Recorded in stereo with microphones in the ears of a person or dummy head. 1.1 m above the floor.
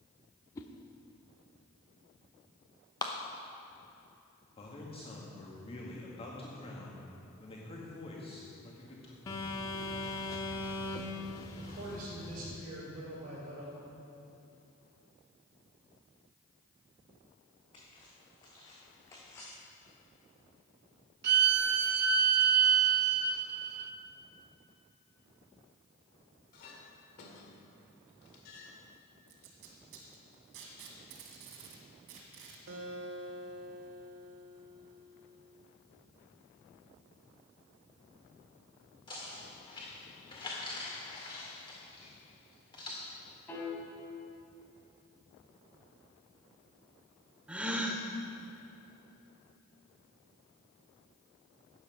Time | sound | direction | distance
0.6 | a whoosh | 20° left (ahead or behind) | 0.8 m
3.0 | a clap | 30° left (ahead or behind) | 0.9 m
4.6 | a man speaking | 35° left (ahead or behind) | 2 m
9.3 | a phone buzzing | 25° left (ahead or behind) | 0.8 m
11.6 | a man speaking | 50° right (ahead or behind) | 5 m
17.7 | footsteps | 30° left (ahead or behind) | 3 m
21.2 | a violin | 60° right (ahead or behind) | 0.6 m
26.5 | a clink | 55° left (ahead or behind) | 2 m
29.3 | tape being pulled | 70° right (ahead or behind) | 2 m
32.7 | a guitar | 65° right (ahead or behind) | 1.6 m
39.1 | knocking | 30° left (ahead or behind) | 2 m
43.5 | a piano | 10° left (ahead or behind) | 2 m
47.5 | a gasp | 10° right (ahead or behind) | 0.9 m